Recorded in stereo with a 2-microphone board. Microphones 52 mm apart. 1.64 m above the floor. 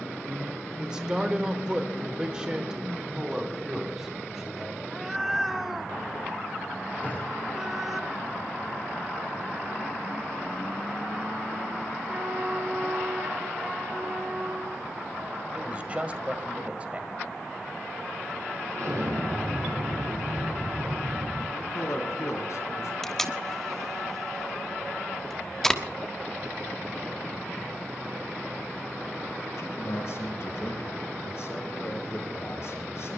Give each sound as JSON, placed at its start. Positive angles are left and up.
{"t": 0.8, "sound": "a man speaking", "side_deg": -15, "distance_m": 1.2}
{"t": 2.9, "sound": "a man speaking", "side_deg": -10, "distance_m": 4.0}
{"t": 4.8, "sound": "a cat meowing", "side_deg": -5, "distance_m": 1.3}
{"t": 7.0, "sound": "a thud", "side_deg": 30, "distance_m": 5.0}
{"t": 12.1, "sound": "a trumpet", "side_deg": -15, "distance_m": 7.5}
{"t": 15.5, "sound": "a man speaking", "side_deg": -25, "distance_m": 1.8}
{"t": 18.7, "sound": "an explosion", "side_deg": -80, "distance_m": 9.0}
{"t": 21.5, "sound": "a man speaking", "side_deg": 85, "distance_m": 4.5}
{"t": 23.0, "sound": "tape being pulled", "side_deg": 10, "distance_m": 1.3}
{"t": 29.6, "sound": "a man speaking", "side_deg": 60, "distance_m": 6.5}